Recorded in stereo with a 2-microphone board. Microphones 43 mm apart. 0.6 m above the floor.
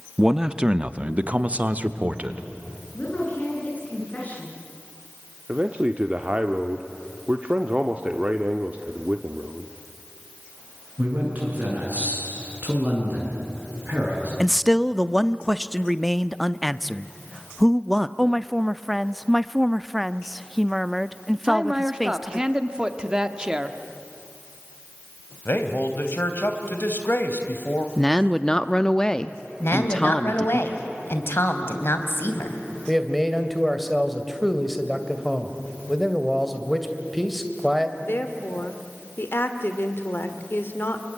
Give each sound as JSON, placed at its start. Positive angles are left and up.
{"t": 0.2, "sound": "a man speaking", "side_deg": -10, "distance_m": 0.7}
{"t": 2.9, "sound": "a woman speaking", "side_deg": 40, "distance_m": 8.5}
{"t": 5.5, "sound": "a man speaking", "side_deg": -35, "distance_m": 1.0}
{"t": 11.0, "sound": "a man speaking", "side_deg": -35, "distance_m": 8.5}
{"t": 14.4, "sound": "a man speaking", "side_deg": 0, "distance_m": 0.6}
{"t": 18.2, "sound": "a woman speaking", "side_deg": 0, "distance_m": 0.6}
{"t": 21.4, "sound": "a man speaking", "side_deg": -20, "distance_m": 1.4}
{"t": 25.4, "sound": "a man speaking", "side_deg": 60, "distance_m": 2.5}
{"t": 28.0, "sound": "a woman speaking", "side_deg": 15, "distance_m": 0.6}
{"t": 29.6, "sound": "a woman speaking", "side_deg": 65, "distance_m": 3.0}
{"t": 32.9, "sound": "a man speaking", "side_deg": 0, "distance_m": 2.5}
{"t": 38.0, "sound": "a woman speaking", "side_deg": 60, "distance_m": 2.0}